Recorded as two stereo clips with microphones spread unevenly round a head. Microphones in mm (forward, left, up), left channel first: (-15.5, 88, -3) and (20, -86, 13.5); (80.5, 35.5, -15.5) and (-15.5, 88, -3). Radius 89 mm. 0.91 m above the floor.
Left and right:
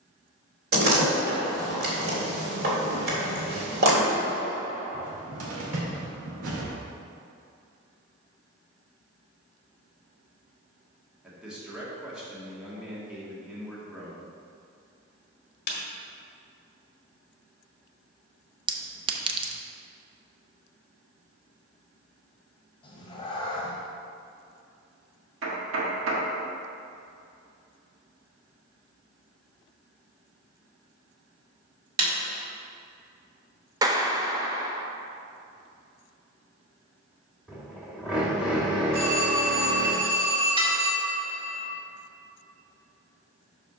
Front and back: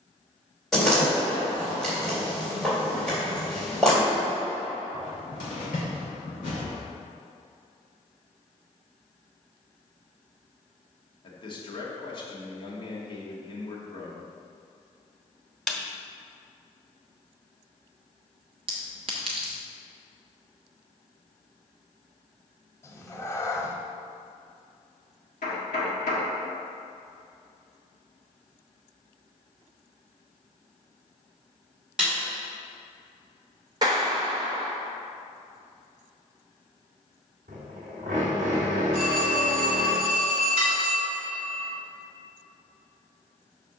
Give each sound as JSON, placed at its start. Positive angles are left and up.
{"t": 0.7, "sound": "a door slam", "azimuth_deg": -115, "distance_m": 2.5}
{"t": 4.9, "sound": "a cupboard door", "azimuth_deg": -75, "distance_m": 2.0}
{"t": 11.2, "sound": "a man speaking", "azimuth_deg": 10, "distance_m": 2.0}
{"t": 15.7, "sound": "a snare drum", "azimuth_deg": 65, "distance_m": 1.3}
{"t": 18.7, "sound": "a clink", "azimuth_deg": -145, "distance_m": 0.6}
{"t": 22.8, "sound": "a cat meowing", "azimuth_deg": 35, "distance_m": 1.4}
{"t": 25.4, "sound": "knocking", "azimuth_deg": -65, "distance_m": 1.5}
{"t": 32.0, "sound": "a snare drum", "azimuth_deg": -125, "distance_m": 1.8}
{"t": 33.8, "sound": "a clap", "azimuth_deg": -150, "distance_m": 0.8}
{"t": 37.5, "sound": "a drill", "azimuth_deg": -165, "distance_m": 1.9}
{"t": 38.9, "sound": "a phone ringing", "azimuth_deg": -15, "distance_m": 2.0}
{"t": 40.6, "sound": "dishes clattering", "azimuth_deg": -145, "distance_m": 1.8}